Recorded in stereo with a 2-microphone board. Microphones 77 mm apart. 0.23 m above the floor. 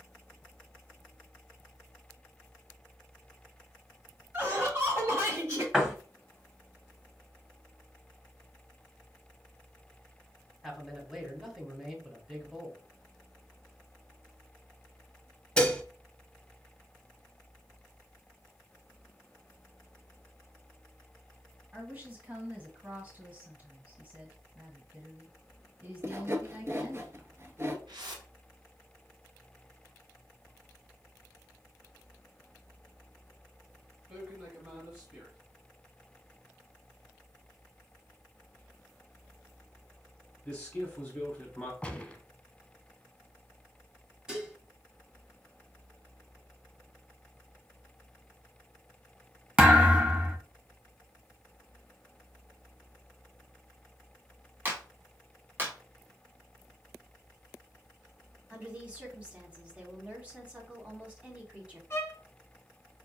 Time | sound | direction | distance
4.3 | laughter | 25° right (ahead or behind) | 1.5 m
5.7 | a door slam | 10° right (ahead or behind) | 1.1 m
10.6 | a man speaking | centre (ahead or behind) | 1.4 m
15.6 | dishes clattering | 15° left (ahead or behind) | 0.6 m
21.7 | a woman speaking | 25° right (ahead or behind) | 1.6 m
26.0 | sawing | 35° right (ahead or behind) | 0.8 m
27.9 | a whoosh | 75° right (ahead or behind) | 1.3 m
34.1 | a man speaking | 15° right (ahead or behind) | 2 m
40.5 | a man speaking | 15° left (ahead or behind) | 1.3 m
41.8 | a gunshot | 15° left (ahead or behind) | 0.6 m
44.3 | dishes clattering | 10° right (ahead or behind) | 1.2 m
49.6 | a thud | 15° right (ahead or behind) | 0.9 m
54.6 | a clap | 30° right (ahead or behind) | 1.4 m
58.5 | a woman speaking | 15° right (ahead or behind) | 1.6 m
61.9 | a violin | 35° left (ahead or behind) | 0.8 m